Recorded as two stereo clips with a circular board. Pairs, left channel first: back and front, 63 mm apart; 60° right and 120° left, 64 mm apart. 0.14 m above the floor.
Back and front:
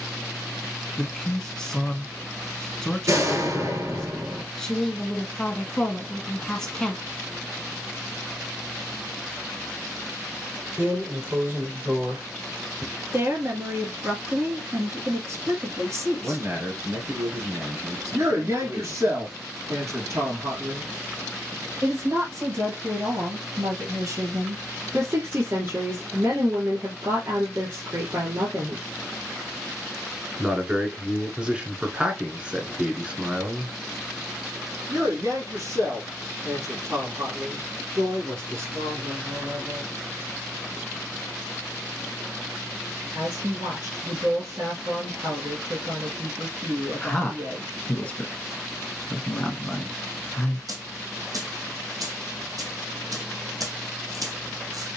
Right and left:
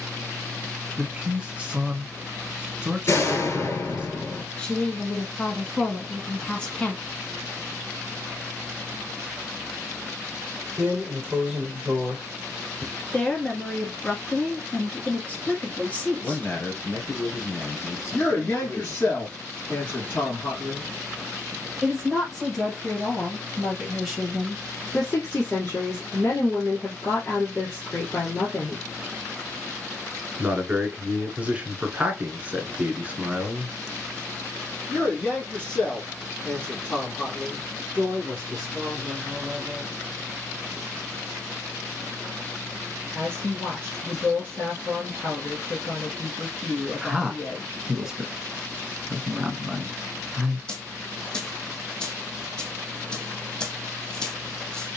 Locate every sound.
1.0 s a man speaking: 120° left, 1.2 m
3.1 s a door slam: 20° right, 2 m
4.6 s a woman speaking: 110° right, 1.3 m
10.8 s a drawer: 45° left, 1.5 m
13.1 s a woman speaking: 5° left, 2.5 m
16.2 s a man speaking: 25° right, 2.5 m
18.1 s a man speaking: 5° right, 2 m
21.8 s a woman speaking: 30° left, 2.5 m
24.9 s a woman speaking: 10° right, 1.9 m
30.4 s a man speaking: 60° left, 1.3 m
34.9 s a man speaking: 10° left, 3 m
38.0 s a woman speaking: 25° left, 3 m
43.1 s a woman speaking: 10° left, 2.0 m
47.0 s a man speaking: 170° right, 1.2 m
50.7 s a dropped coin: 15° left, 1.2 m